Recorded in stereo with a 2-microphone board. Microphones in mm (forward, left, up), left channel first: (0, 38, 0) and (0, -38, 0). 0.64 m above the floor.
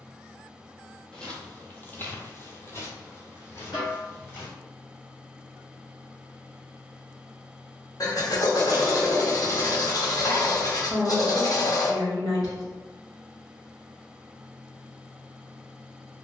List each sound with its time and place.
1.1 s footsteps: 10° left (ahead or behind), 0.9 m; by 4.5 s 30° left (ahead or behind), 1.4 m
3.7 s a snare drum: 70° left (ahead or behind), 1.8 m
8.0 s a drill: 50° left (ahead or behind), 0.7 m
10.9 s a woman speaking: 50° left (ahead or behind), 1.9 m